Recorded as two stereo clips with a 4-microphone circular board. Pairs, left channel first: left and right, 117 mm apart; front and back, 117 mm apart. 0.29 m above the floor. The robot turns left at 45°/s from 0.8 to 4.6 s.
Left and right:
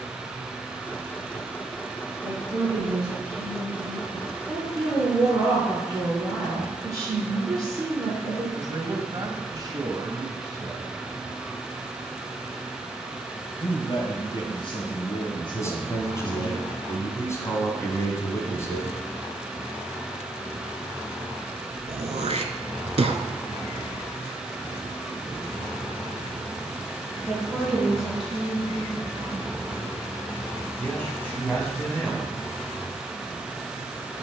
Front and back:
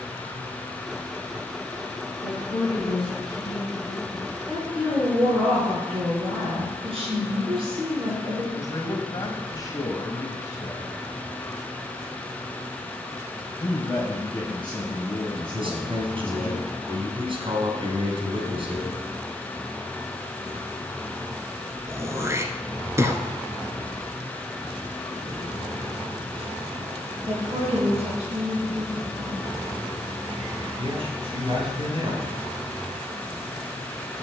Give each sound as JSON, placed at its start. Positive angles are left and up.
{"t": 2.2, "sound": "a woman speaking", "azimuth_deg": -5, "distance_m": 4.0}
{"t": 4.5, "sound": "a woman speaking", "azimuth_deg": -140, "distance_m": 4.0}
{"t": 8.5, "sound": "a man speaking", "azimuth_deg": -45, "distance_m": 1.6}
{"t": 13.6, "sound": "a man speaking", "azimuth_deg": 70, "distance_m": 1.6}
{"t": 15.5, "sound": "a man speaking", "azimuth_deg": 150, "distance_m": 2.0}
{"t": 21.9, "sound": "throat clearing", "azimuth_deg": -115, "distance_m": 0.8}
{"t": 27.3, "sound": "a woman speaking", "azimuth_deg": -175, "distance_m": 3.5}
{"t": 30.8, "sound": "a man speaking", "azimuth_deg": 165, "distance_m": 2.0}